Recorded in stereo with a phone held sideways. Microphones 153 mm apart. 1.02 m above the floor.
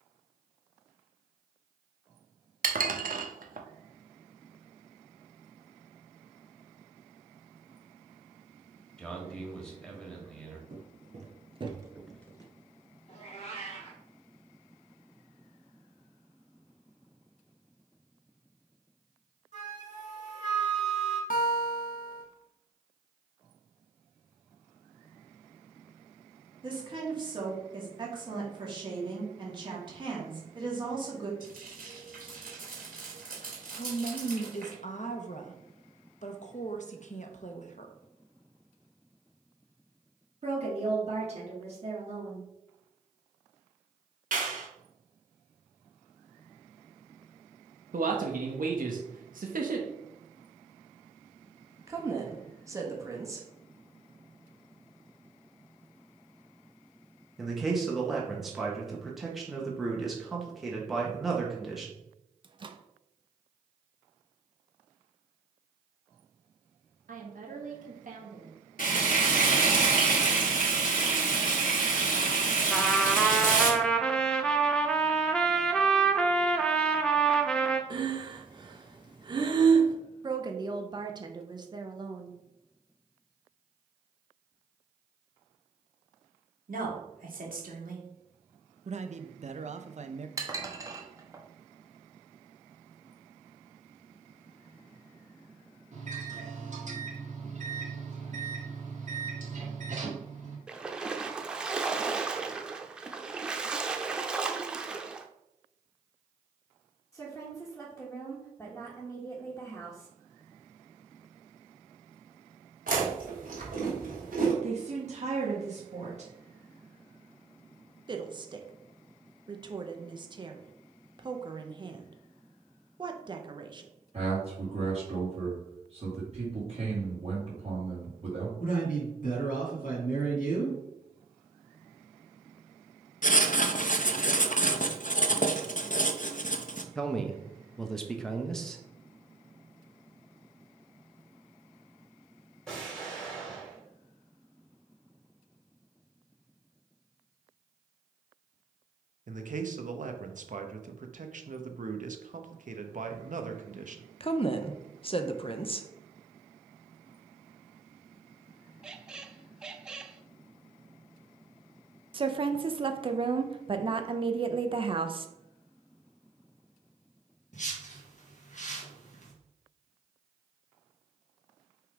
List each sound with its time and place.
2.6 s dishes clattering: 75° right (ahead or behind), 0.8 m
9.0 s a man speaking: 5° left (ahead or behind), 1.8 m
10.7 s footsteps: 65° right (ahead or behind), 2 m; by 12.5 s 30° left (ahead or behind), 1.2 m
13.1 s a cat meowing: 45° left (ahead or behind), 1.8 m
19.5 s a flute: 55° left (ahead or behind), 1.9 m
21.3 s a guitar: 70° left (ahead or behind), 1.1 m
26.6 s a woman speaking: 35° right (ahead or behind), 2 m
31.4 s frying: 75° right (ahead or behind), 3 m
33.7 s a woman speaking: 55° left (ahead or behind), 1.0 m
40.4 s a woman speaking: 50° right (ahead or behind), 1.8 m
44.3 s a clap: 70° right (ahead or behind), 2 m
47.9 s a man speaking: 75° right (ahead or behind), 1.0 m
51.9 s a woman speaking: 20° right (ahead or behind), 1.4 m
57.4 s a man speaking: centre (ahead or behind), 1.3 m
62.4 s a microwave: 35° right (ahead or behind), 0.6 m
67.1 s a woman speaking: 65° right (ahead or behind), 1.5 m
68.8 s frying: 70° left (ahead or behind), 1.8 m
72.7 s a trumpet: 5° left (ahead or behind), 0.7 m
77.9 s breathing: 30° right (ahead or behind), 0.9 m
80.2 s a woman speaking: 30° right (ahead or behind), 0.8 m
86.7 s a woman speaking: 75° right (ahead or behind), 2.0 m
88.8 s a man speaking: 55° right (ahead or behind), 0.6 m
90.4 s dishes clattering: 25° right (ahead or behind), 1.0 m
95.9 s a microwave: 60° right (ahead or behind), 1.7 m
100.7 s a splash: 5° right (ahead or behind), 0.7 m
107.1 s a woman speaking: 10° left (ahead or behind), 1.6 m
112.9 s chewing: 75° right (ahead or behind), 3 m
114.6 s a woman speaking: 50° right (ahead or behind), 1.6 m
118.1 s a woman speaking: 35° right (ahead or behind), 0.9 m
124.1 s a man speaking: 45° right (ahead or behind), 2.5 m
128.6 s a man speaking: 75° left (ahead or behind), 2 m
133.2 s writing: 65° left (ahead or behind), 0.6 m
136.9 s a man speaking: 5° left (ahead or behind), 0.7 m
142.7 s an explosion: 5° left (ahead or behind), 2.5 m
149.3 s a man speaking: 60° right (ahead or behind), 0.8 m
154.2 s a woman speaking: 40° left (ahead or behind), 0.6 m
158.8 s a squeak: 5° right (ahead or behind), 0.6 m
162.1 s a woman speaking: 40° right (ahead or behind), 0.7 m
167.5 s a whoosh: 55° left (ahead or behind), 1.6 m